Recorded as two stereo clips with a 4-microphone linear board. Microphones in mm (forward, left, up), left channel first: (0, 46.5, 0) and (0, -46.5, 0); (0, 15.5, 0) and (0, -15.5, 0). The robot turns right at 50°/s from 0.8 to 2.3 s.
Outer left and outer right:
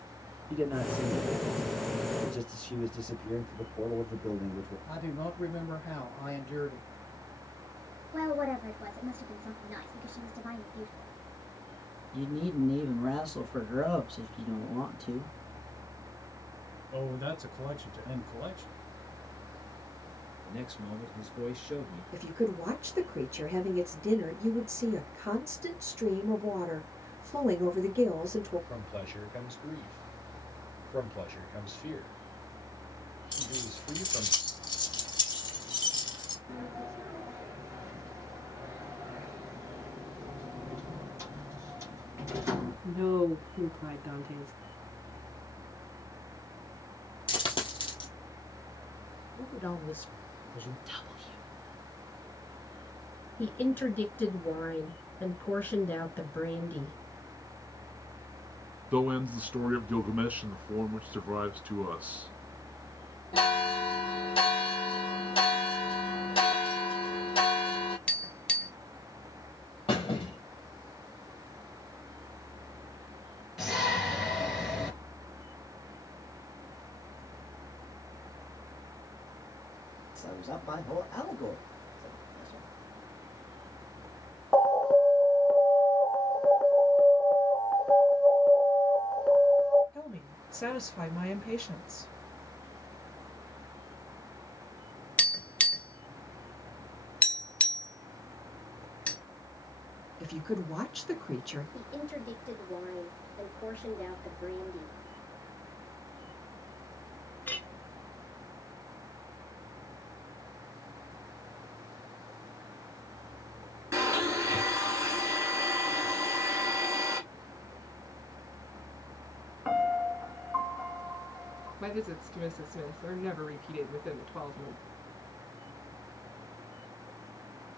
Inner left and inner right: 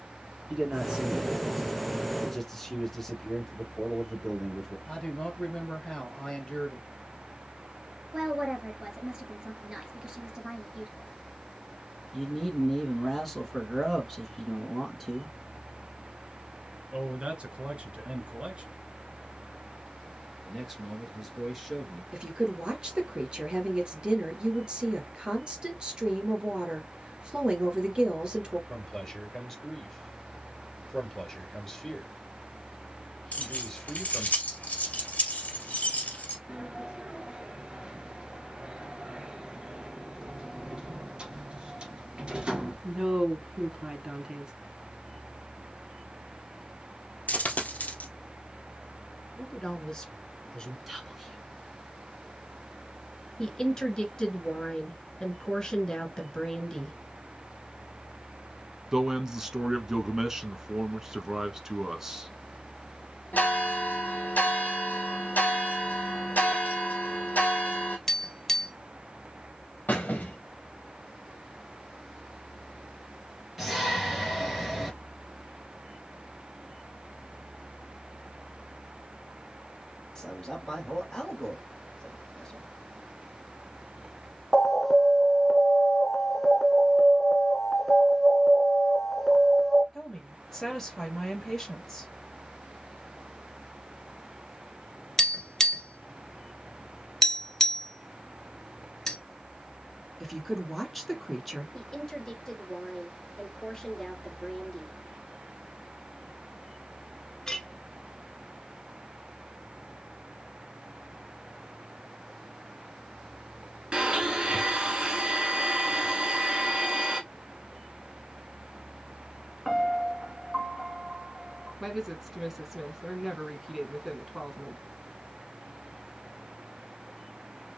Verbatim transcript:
He did not see anything, just as she was disappearing through the portal of the building, which was... I do not remember how I endured it. Well, whatever it was, it must have been something nice, because she was divinely beautiful. You needn't even wrestle for grubs if you don't want to. Oh, that's a collection to end collection. The next moment, his voice showed me. If you could watch the creature having its dinner, you would see a constant stream of water flowing over the gills and toward... From pleasure comes grief. From pleasure comes fear. He who is free from... No, replied Dantes. We'll go down this way. There's a W. He interdicted wine and portioned out the brandy. So ends the story of Gilgamesh in the form which survives to us. Sums up my whole allegory. Tell me, satisfy my impatience. If you could watch the creature... He interdicted wine and portioned out the brandy. My visits to Missus Smith are never repeated within the twelve months.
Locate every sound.
0.5 s a man speaking: 25° right (ahead or behind), 1.9 m; by 4.8 s 10° left (ahead or behind), 1.9 m
4.9 s a man speaking: 30° left (ahead or behind), 2.5 m
8.1 s a woman speaking: 25° right (ahead or behind), 2 m
12.1 s a man speaking: 5° right (ahead or behind), 1.2 m
16.9 s a man speaking: 40° right (ahead or behind), 1.7 m
20.4 s a man speaking: 10° right (ahead or behind), 2.0 m
22.1 s a woman speaking: 30° right (ahead or behind), 2.0 m
28.7 s a man speaking: 10° left (ahead or behind), 3 m
33.3 s keys jangling: 55° left (ahead or behind), 2 m
36.5 s a sliding door: 30° right (ahead or behind), 1.8 m
42.8 s a woman speaking: 30° right (ahead or behind), 1.4 m
47.3 s a dropped coin: 65° left (ahead or behind), 1.5 m
49.4 s a man speaking: 20° left (ahead or behind), 1.5 m
50.9 s whispering: 5° right (ahead or behind), 1.8 m
53.4 s a woman speaking: 20° left (ahead or behind), 2 m
58.9 s a man speaking: 15° right (ahead or behind), 1.1 m
63.3 s a bell: 80° left, 1.6 m
68.1 s tapping: 15° left (ahead or behind), 0.8 m
69.9 s a squeak: 80° left, 1.6 m
73.6 s a shout: 5° right (ahead or behind), 2.5 m
80.2 s a man speaking: 25° left (ahead or behind), 2.5 m
84.5 s an alarm: 5° left (ahead or behind), 1.1 m
89.9 s a woman speaking: 5° left (ahead or behind), 2.5 m
95.2 s tapping: 15° left (ahead or behind), 1.2 m
100.2 s a woman speaking: centre (ahead or behind), 1.6 m
101.7 s a woman speaking: 15° left (ahead or behind), 2.5 m
107.5 s a clink: 20° left (ahead or behind), 0.8 m
113.9 s a blender: 35° right (ahead or behind), 1.2 m
119.7 s a piano: 15° right (ahead or behind), 1.6 m
121.8 s a woman speaking: 10° right (ahead or behind), 1.1 m